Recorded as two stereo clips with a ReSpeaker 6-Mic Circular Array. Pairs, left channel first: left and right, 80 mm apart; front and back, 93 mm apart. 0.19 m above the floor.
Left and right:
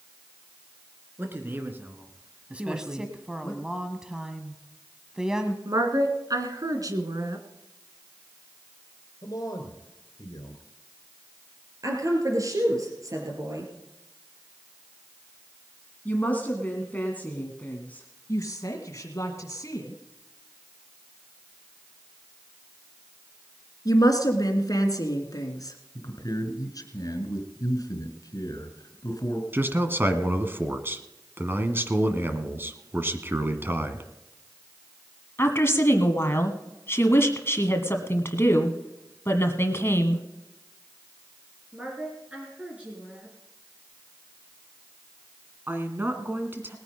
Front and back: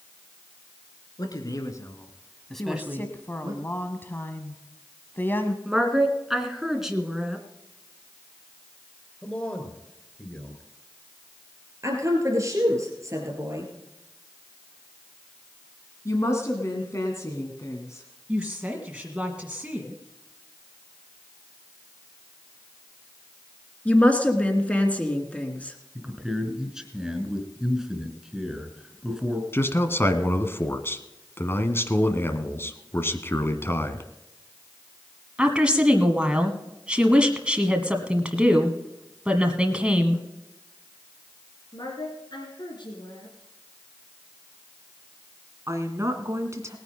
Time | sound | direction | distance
1.2 | a man speaking | 35° right | 2.5 m
2.6 | a woman speaking | 20° right | 1.0 m
5.7 | a woman speaking | 95° right | 2 m
9.2 | a man speaking | 75° left | 3 m
11.8 | a woman speaking | 130° right | 3 m
16.1 | a woman speaking | 30° left | 2.0 m
18.3 | a woman speaking | 105° left | 1.8 m
23.9 | a woman speaking | 70° left | 2.5 m
25.9 | a man speaking | 100° left | 2.5 m
29.5 | a man speaking | 45° right | 1.3 m
35.4 | a woman speaking | 110° left | 1.3 m
41.7 | a woman speaking | 15° right | 3 m
45.7 | a woman speaking | 140° right | 2 m